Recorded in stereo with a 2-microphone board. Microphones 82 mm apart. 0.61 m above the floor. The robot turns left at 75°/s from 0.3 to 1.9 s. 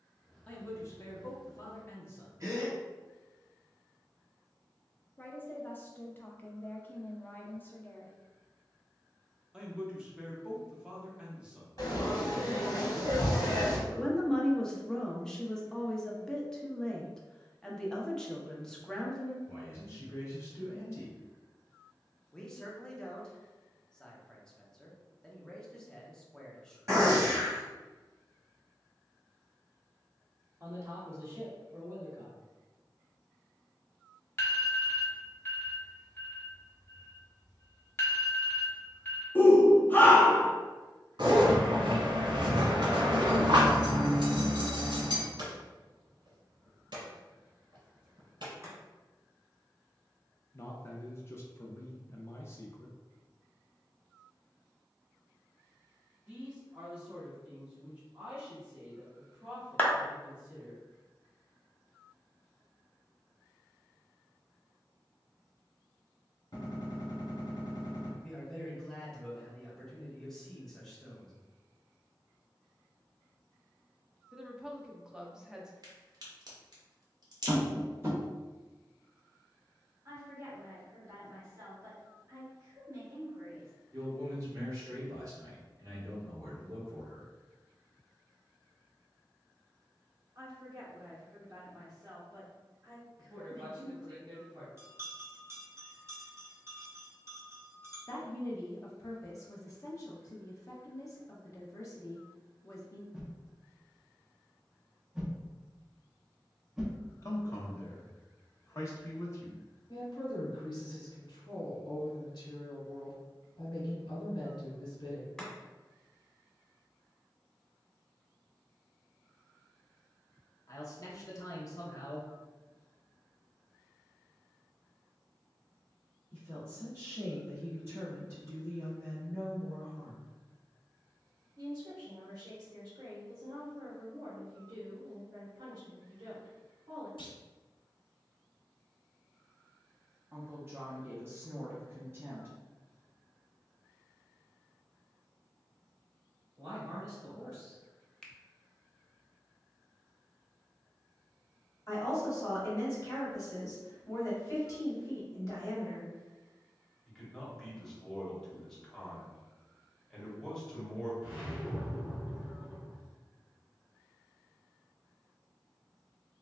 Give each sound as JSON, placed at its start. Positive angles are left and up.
{"t": 0.5, "sound": "a man speaking", "azimuth_deg": 155, "distance_m": 0.9}
{"t": 2.4, "sound": "a gasp", "side_deg": -50, "distance_m": 1.7}
{"t": 5.2, "sound": "a woman speaking", "side_deg": 25, "distance_m": 0.5}
{"t": 9.5, "sound": "a man speaking", "side_deg": -10, "distance_m": 0.7}
{"t": 11.8, "sound": "frying", "side_deg": 50, "distance_m": 1.0}
{"t": 13.9, "sound": "a woman speaking", "side_deg": 10, "distance_m": 0.6}
{"t": 19.5, "sound": "a man speaking", "side_deg": 30, "distance_m": 1.0}
{"t": 22.3, "sound": "a man speaking", "side_deg": 10, "distance_m": 0.7}
{"t": 26.9, "sound": "a gunshot", "side_deg": -40, "distance_m": 1.7}
{"t": 30.6, "sound": "a man speaking", "side_deg": -35, "distance_m": 1.2}
{"t": 34.4, "sound": "an alarm", "side_deg": 30, "distance_m": 1.1}
{"t": 39.4, "sound": "a shout", "side_deg": 20, "distance_m": 0.6}
{"t": 41.2, "sound": "a zipper", "side_deg": -80, "distance_m": 1.5}
{"t": 45.4, "sound": "hammering", "side_deg": -75, "distance_m": 1.4}
{"t": 48.6, "sound": "chopping", "side_deg": -35, "distance_m": 1.8}
{"t": 50.5, "sound": "a man speaking", "side_deg": 30, "distance_m": 0.6}
{"t": 56.3, "sound": "a man speaking", "side_deg": -20, "distance_m": 1.5}
{"t": 59.8, "sound": "a clap", "side_deg": 20, "distance_m": 0.6}
{"t": 66.5, "sound": "a gunshot", "side_deg": 50, "distance_m": 1.7}
{"t": 68.2, "sound": "a man speaking", "side_deg": 5, "distance_m": 1.6}
{"t": 74.3, "sound": "a woman speaking", "side_deg": -10, "distance_m": 0.5}
{"t": 75.8, "sound": "a crack", "side_deg": -55, "distance_m": 1.1}
{"t": 77.5, "sound": "tapping", "side_deg": -35, "distance_m": 1.2}
{"t": 80.0, "sound": "a woman speaking", "side_deg": -40, "distance_m": 1.6}
{"t": 83.9, "sound": "a man speaking", "side_deg": -45, "distance_m": 1.7}
{"t": 90.3, "sound": "a woman speaking", "side_deg": -50, "distance_m": 1.6}
{"t": 93.2, "sound": "a man speaking", "side_deg": -70, "distance_m": 1.5}
{"t": 94.8, "sound": "a bell", "side_deg": -35, "distance_m": 1.0}
{"t": 98.1, "sound": "a woman speaking", "side_deg": 35, "distance_m": 0.6}
{"t": 103.1, "sound": "a whoosh", "side_deg": -10, "distance_m": 0.7}
{"t": 107.2, "sound": "a man speaking", "side_deg": 35, "distance_m": 0.7}
{"t": 109.9, "sound": "a woman speaking", "side_deg": 60, "distance_m": 1.4}
{"t": 115.4, "sound": "chopping", "side_deg": 5, "distance_m": 1.4}
{"t": 120.7, "sound": "a man speaking", "side_deg": 45, "distance_m": 0.9}
{"t": 126.3, "sound": "a woman speaking", "side_deg": -30, "distance_m": 1.2}
{"t": 131.6, "sound": "a woman speaking", "side_deg": -55, "distance_m": 1.3}
{"t": 137.2, "sound": "a clunk", "side_deg": 85, "distance_m": 0.6}
{"t": 140.3, "sound": "a woman speaking", "side_deg": -30, "distance_m": 0.7}
{"t": 146.6, "sound": "a man speaking", "side_deg": -40, "distance_m": 1.9}
{"t": 148.2, "sound": "a finger snap", "side_deg": 10, "distance_m": 0.5}
{"t": 151.9, "sound": "a woman speaking", "side_deg": 45, "distance_m": 1.6}
{"t": 157.1, "sound": "a man speaking", "side_deg": 5, "distance_m": 1.5}
{"t": 161.2, "sound": "a whoosh", "side_deg": -25, "distance_m": 2.0}